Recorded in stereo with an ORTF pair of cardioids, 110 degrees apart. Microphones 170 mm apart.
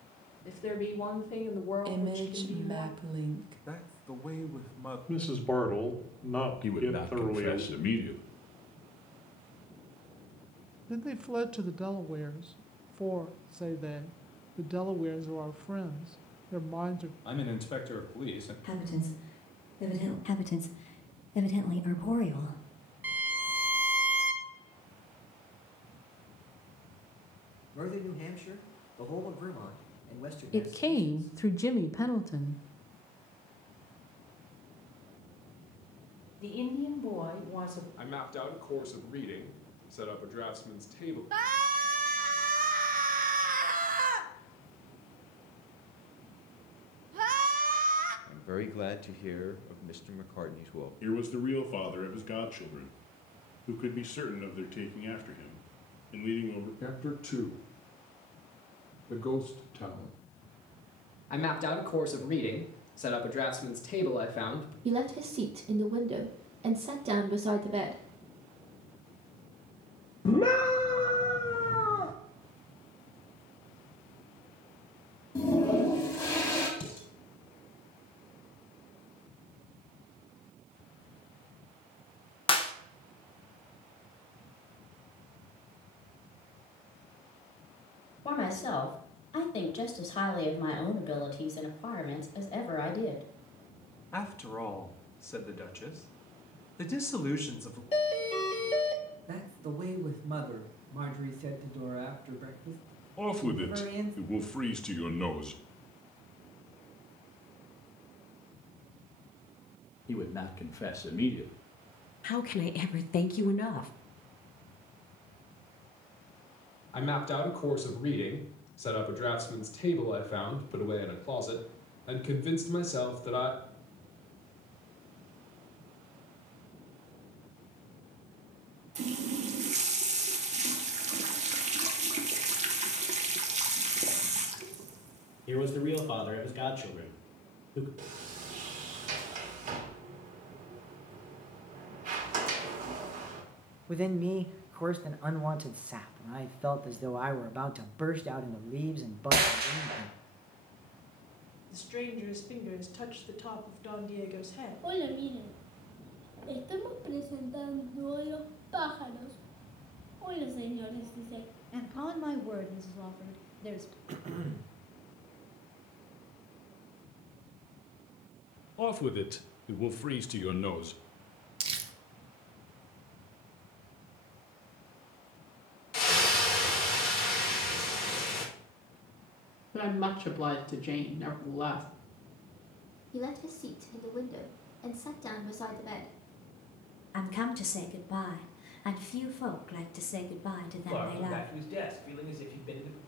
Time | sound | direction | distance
0.5 | a woman speaking | 45° left | 2.5 m
1.9 | a woman speaking | 30° right | 0.9 m
3.7 | a man speaking | 10° left | 1.1 m
5.1 | a man speaking | 10° left | 1.3 m
6.6 | a man speaking | 60° left | 0.9 m
10.9 | a woman speaking | 5° right | 0.6 m
17.2 | a man speaking | 35° left | 1.4 m
18.6 | a woman speaking | 65° left | 2 m
20.2 | a woman speaking | 45° left | 0.9 m
23.0 | a violin | 10° right | 0.9 m
27.7 | a man speaking | 45° left | 2 m
30.5 | a woman speaking | 20° left | 0.7 m
36.4 | a woman speaking | 60° left | 3 m
38.0 | a man speaking | 70° left | 1.2 m
41.3 | a shout | 60° right | 0.6 m
48.3 | a man speaking | 70° left | 0.7 m
51.0 | a man speaking | 50° left | 1.3 m
56.8 | a man speaking | 40° left | 1.6 m
61.3 | a man speaking | 50° left | 1.6 m
64.8 | a woman speaking | 40° right | 0.8 m
70.2 | a scream | 30° left | 0.5 m
75.3 | a toilet flushing | 20° left | 2.0 m
76.8 | dishes clattering | 50° left | 3.5 m
82.5 | a clap | 30° left | 0.8 m
88.2 | a woman speaking | 40° left | 2.5 m
94.1 | a man speaking | 15° left | 1.1 m
97.9 | a doorbell | 40° left | 1.7 m
99.3 | a man speaking | 60° right | 1.3 m
103.2 | a man speaking | 5° left | 1.1 m
110.1 | a man speaking | 20° left | 1.1 m
112.2 | a woman speaking | 60° left | 0.6 m
116.9 | a man speaking | 35° left | 2 m
128.9 | a running tap | 45° right | 0.7 m
135.5 | a man speaking | 45° left | 2.5 m
138.0 | a sliding door | 55° right | 1.4 m
143.9 | a man speaking | 10° right | 0.7 m
149.3 | a gunshot | 65° right | 0.9 m
151.7 | a woman speaking | 50° left | 2 m
154.8 | a child speaking | 25° right | 1.4 m
161.7 | a woman speaking | 5° left | 1.2 m
164.1 | throat clearing | 45° right | 0.8 m
168.8 | a man speaking | 70° left | 0.6 m
171.6 | crumpling | 35° right | 0.8 m
175.9 | a splash | 65° left | 1.5 m
179.7 | a woman speaking | 50° left | 1.8 m
183.1 | a woman speaking | 25° left | 2 m
187.1 | a woman speaking | 70° left | 1.3 m
190.9 | a man speaking | 55° left | 2.5 m